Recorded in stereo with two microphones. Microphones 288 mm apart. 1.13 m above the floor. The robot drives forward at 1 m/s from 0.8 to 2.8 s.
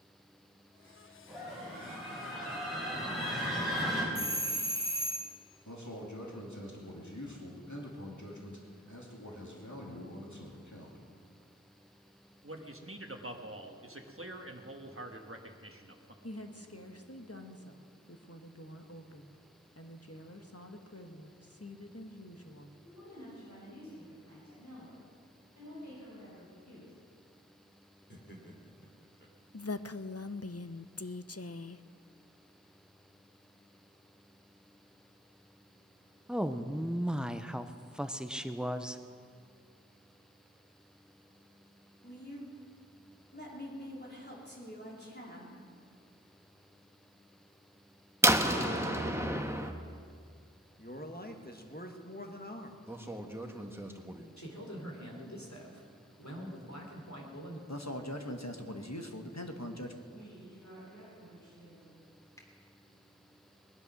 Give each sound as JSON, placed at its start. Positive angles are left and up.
{"t": 1.3, "sound": "a scream", "side_deg": 0, "distance_m": 8.0}
{"t": 4.2, "sound": "a doorbell", "side_deg": 20, "distance_m": 1.7}
{"t": 5.7, "sound": "a man speaking", "side_deg": 80, "distance_m": 2.5}
{"t": 12.4, "sound": "a man speaking", "side_deg": -50, "distance_m": 1.4}
{"t": 16.2, "sound": "a woman speaking", "side_deg": 55, "distance_m": 1.3}
{"t": 22.8, "sound": "a woman speaking", "side_deg": 75, "distance_m": 6.0}
{"t": 28.1, "sound": "laughter", "side_deg": 40, "distance_m": 3.0}
{"t": 29.5, "sound": "a woman speaking", "side_deg": 55, "distance_m": 0.6}
{"t": 36.3, "sound": "a woman speaking", "side_deg": -5, "distance_m": 0.7}
{"t": 42.0, "sound": "a woman speaking", "side_deg": 35, "distance_m": 3.5}
{"t": 48.2, "sound": "a door slam", "side_deg": -10, "distance_m": 1.0}
{"t": 50.8, "sound": "a man speaking", "side_deg": 35, "distance_m": 1.4}
{"t": 52.9, "sound": "a man speaking", "side_deg": -10, "distance_m": 1.5}
{"t": 54.4, "sound": "a man speaking", "side_deg": 70, "distance_m": 3.0}
{"t": 57.7, "sound": "a man speaking", "side_deg": 65, "distance_m": 1.3}
{"t": 60.1, "sound": "a woman speaking", "side_deg": 70, "distance_m": 8.5}
{"t": 62.4, "sound": "a finger snap", "side_deg": 10, "distance_m": 2.5}